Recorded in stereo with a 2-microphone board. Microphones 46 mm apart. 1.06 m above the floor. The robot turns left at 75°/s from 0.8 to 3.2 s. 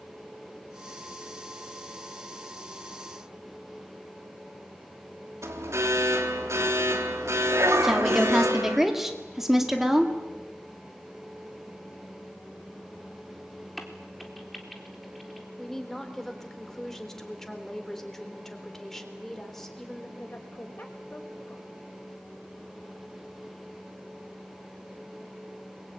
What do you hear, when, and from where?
5.4 s an alarm: 75° right (ahead or behind), 2.5 m
7.8 s a woman speaking: 5° right (ahead or behind), 3 m
13.8 s a crack: centre (ahead or behind), 3 m
15.6 s a woman speaking: 5° left (ahead or behind), 3.5 m
20.2 s a woman speaking: 35° left (ahead or behind), 4 m